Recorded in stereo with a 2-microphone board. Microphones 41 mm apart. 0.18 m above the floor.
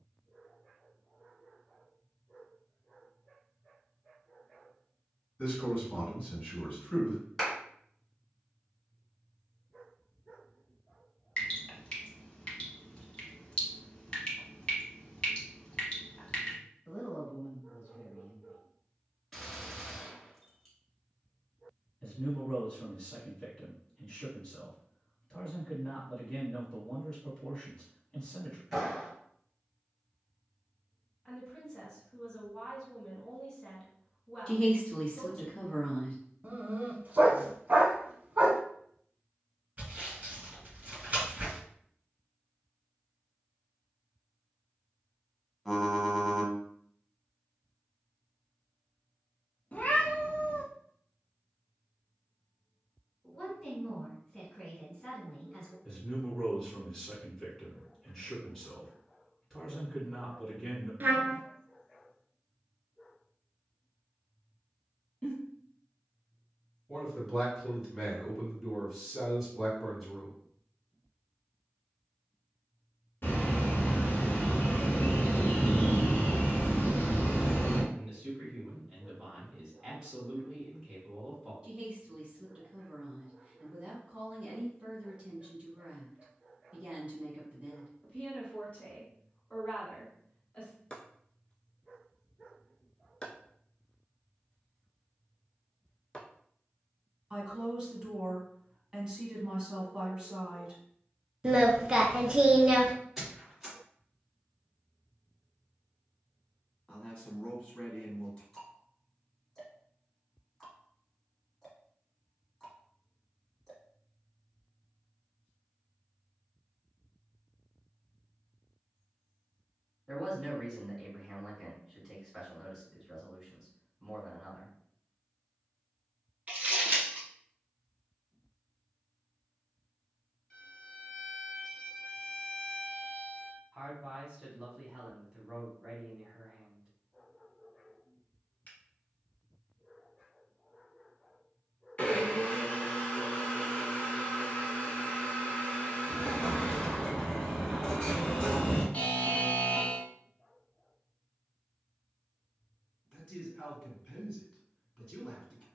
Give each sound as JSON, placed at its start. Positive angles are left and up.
{"t": 5.4, "sound": "a man speaking", "side_deg": 40, "distance_m": 1.9}
{"t": 7.4, "sound": "a clap", "side_deg": 5, "distance_m": 1.9}
{"t": 11.4, "sound": "dripping", "side_deg": 25, "distance_m": 0.8}
{"t": 16.9, "sound": "a woman speaking", "side_deg": 35, "distance_m": 1.3}
{"t": 19.3, "sound": "a gunshot", "side_deg": 5, "distance_m": 0.9}
{"t": 22.0, "sound": "a man speaking", "side_deg": 15, "distance_m": 1.2}
{"t": 28.7, "sound": "a clap", "side_deg": 0, "distance_m": 1.9}
{"t": 31.2, "sound": "a woman speaking", "side_deg": 15, "distance_m": 1.6}
{"t": 34.5, "sound": "a woman speaking", "side_deg": 20, "distance_m": 1.0}
{"t": 36.4, "sound": "a dog barking", "side_deg": -40, "distance_m": 0.6}
{"t": 39.8, "sound": "sawing", "side_deg": -35, "distance_m": 1.9}
{"t": 45.6, "sound": "typing on a keyboard", "side_deg": 5, "distance_m": 0.5}
{"t": 49.7, "sound": "a cat meowing", "side_deg": 40, "distance_m": 0.6}
{"t": 53.2, "sound": "a woman speaking", "side_deg": 10, "distance_m": 1.6}
{"t": 55.9, "sound": "a man speaking", "side_deg": 0, "distance_m": 1.7}
{"t": 61.0, "sound": "a trumpet", "side_deg": -50, "distance_m": 0.5}
{"t": 65.2, "sound": "a giggle", "side_deg": 20, "distance_m": 1.1}
{"t": 66.9, "sound": "a man speaking", "side_deg": 5, "distance_m": 1.8}
{"t": 73.2, "sound": "a bird", "side_deg": 55, "distance_m": 1.1}
{"t": 77.9, "sound": "a man speaking", "side_deg": -15, "distance_m": 1.7}
{"t": 81.6, "sound": "a woman speaking", "side_deg": -25, "distance_m": 1.2}
{"t": 88.0, "sound": "a woman speaking", "side_deg": 30, "distance_m": 1.5}
{"t": 90.9, "sound": "chopping", "side_deg": 20, "distance_m": 0.6}
{"t": 97.3, "sound": "a woman speaking", "side_deg": -20, "distance_m": 1.2}
{"t": 101.4, "sound": "singing", "side_deg": -20, "distance_m": 0.6}
{"t": 103.2, "sound": "a squeak", "side_deg": -5, "distance_m": 1.4}
{"t": 106.9, "sound": "a man speaking", "side_deg": 20, "distance_m": 1.2}
{"t": 108.5, "sound": "ticking", "side_deg": 10, "distance_m": 1.3}
{"t": 120.1, "sound": "a man speaking", "side_deg": -10, "distance_m": 2.0}
{"t": 126.5, "sound": "crumpling", "side_deg": -35, "distance_m": 1.9}
{"t": 130.5, "sound": "a violin", "side_deg": 20, "distance_m": 1.0}
{"t": 133.7, "sound": "a man speaking", "side_deg": -20, "distance_m": 1.0}
{"t": 138.7, "sound": "a finger snap", "side_deg": 40, "distance_m": 1.2}
{"t": 142.0, "sound": "a blender", "side_deg": 35, "distance_m": 0.9}
{"t": 146.1, "sound": "an explosion", "side_deg": 15, "distance_m": 0.9}
{"t": 148.9, "sound": "a buzzer", "side_deg": 35, "distance_m": 0.6}
{"t": 153.1, "sound": "a man speaking", "side_deg": 20, "distance_m": 1.8}